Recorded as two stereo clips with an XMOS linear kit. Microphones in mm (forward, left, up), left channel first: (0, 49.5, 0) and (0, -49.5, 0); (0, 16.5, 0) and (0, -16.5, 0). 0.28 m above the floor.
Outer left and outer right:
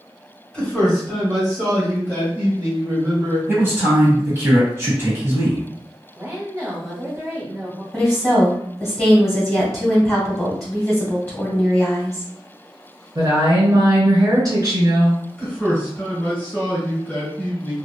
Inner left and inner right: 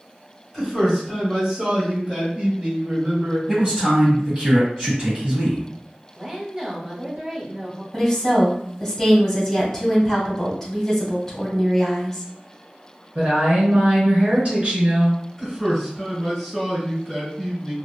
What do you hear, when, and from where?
0.5 s a man speaking: 10° left (ahead or behind), 1.6 m; by 3.4 s 35° right (ahead or behind), 1.8 m
3.5 s a man speaking: 25° right (ahead or behind), 1.4 m
6.2 s a woman speaking: 30° right (ahead or behind), 1.5 m
7.9 s a woman speaking: 5° left (ahead or behind), 1.5 m
13.2 s a woman speaking: 40° right (ahead or behind), 2.0 m
15.4 s a man speaking: 10° left (ahead or behind), 1.5 m